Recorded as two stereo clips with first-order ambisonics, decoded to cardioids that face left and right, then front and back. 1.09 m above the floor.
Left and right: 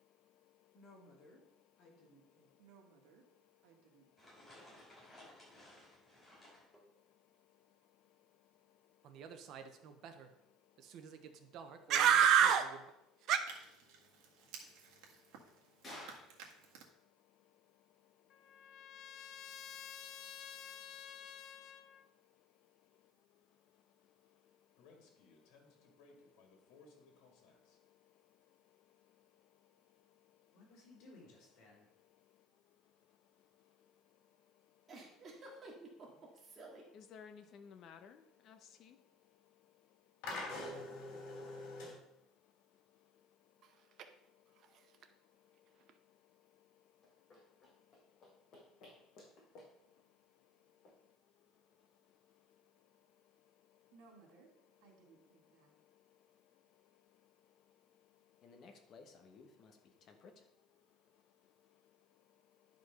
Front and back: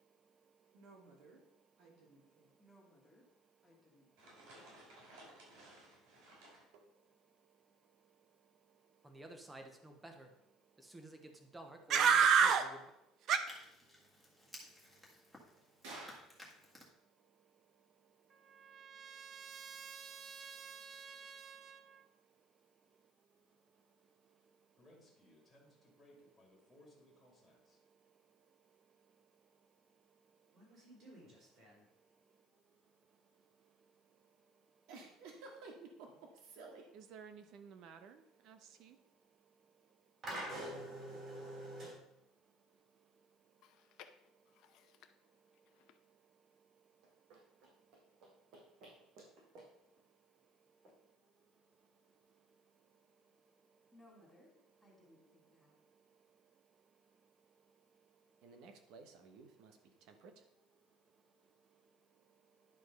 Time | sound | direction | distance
0.7 | a woman speaking | 150° left | 3 m
2.6 | a woman speaking | 85° right | 1.8 m
4.2 | crumpling | 175° left | 5.5 m
6.7 | tapping | 175° left | 1.3 m
9.0 | a man speaking | 100° right | 1.0 m
11.9 | a scream | 130° right | 0.9 m
13.5 | tearing paper | 95° right | 1.8 m
15.8 | a gunshot | 165° left | 5.5 m
18.3 | a trumpet | 125° left | 0.7 m
24.8 | a man speaking | 90° left | 2.5 m
30.5 | a man speaking | 130° left | 4 m
34.9 | a giggle | 155° right | 1.8 m
36.9 | a woman speaking | 140° left | 0.8 m
40.2 | a drill | 115° left | 3.5 m
43.6 | chewing | 40° right | 0.6 m
47.0 | running footsteps | 165° left | 3 m
53.9 | a woman speaking | 95° right | 3 m
58.4 | a man speaking | 145° left | 1.2 m